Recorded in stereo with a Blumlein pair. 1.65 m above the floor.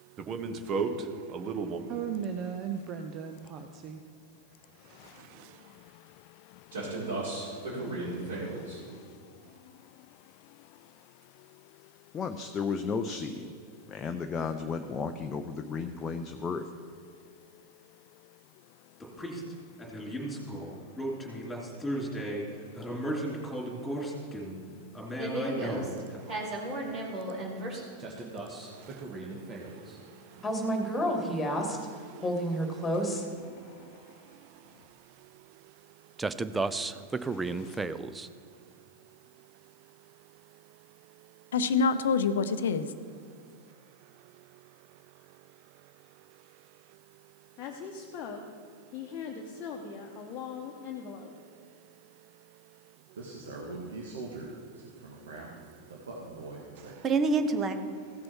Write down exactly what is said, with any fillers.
The women's vote, a little more. Minna and Brenda and Potsy. Tested thus, the Korean fails. Once there was no sea, and the gods went walking over the green plains of earth. The priest at Helionsko wrote to me last Thursday that a merchant called Gorskin, a man I know, has a more nimble and versatile. Tested thus, the Korean fails. How's my girl? He asked, holding her close. Tested thus, the Korean fails. Has she not told you what it is? As he spoke, he handed Sylvia a long envelope. This is our would-be soldier, from Graham, the button boy. But in the intellect,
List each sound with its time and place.
0.2 s a man speaking: 30° right, 1.0 m
1.9 s a woman speaking: 35° right, 0.7 m
6.7 s a man speaking: 70° right, 4.5 m
12.1 s a man speaking: 25° left, 0.5 m
19.0 s a man speaking: 10° left, 3 m
25.2 s a woman speaking: 40° right, 2.5 m
28.0 s a man speaking: 20° right, 1.5 m
30.4 s a woman speaking: 10° left, 2.5 m
36.2 s a man speaking: 10° right, 0.5 m
41.5 s a woman speaking: 60° left, 0.6 m
47.6 s a woman speaking: 35° left, 1.0 m
53.2 s a man speaking: 65° right, 1.6 m
57.0 s a woman speaking: 25° right, 0.9 m